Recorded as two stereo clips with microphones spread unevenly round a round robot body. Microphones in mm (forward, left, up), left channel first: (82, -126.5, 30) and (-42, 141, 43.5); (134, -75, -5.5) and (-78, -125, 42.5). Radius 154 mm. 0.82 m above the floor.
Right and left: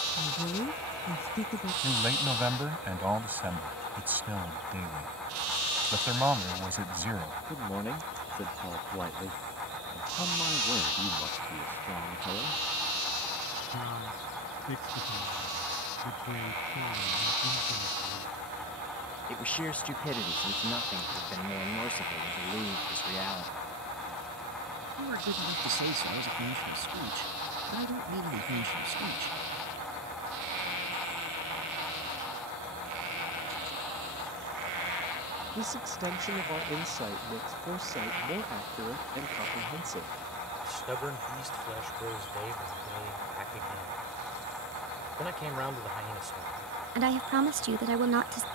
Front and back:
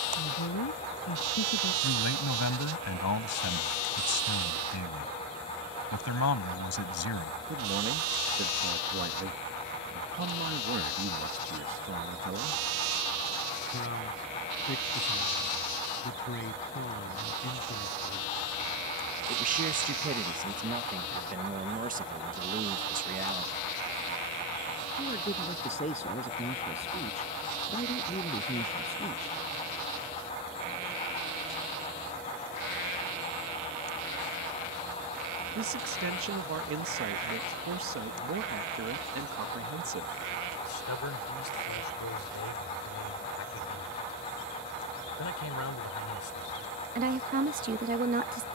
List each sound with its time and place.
0.2 s a woman speaking: 10° left; by 1.7 s 5° left
1.8 s a man speaking: 30° left
7.5 s a man speaking: 145° right
13.7 s a man speaking: 20° right
19.3 s a man speaking: 140° right
25.0 s a man speaking: 80° left
35.5 s a man speaking: 165° right
40.6 s a man speaking: 25° left
47.0 s a woman speaking: 140° left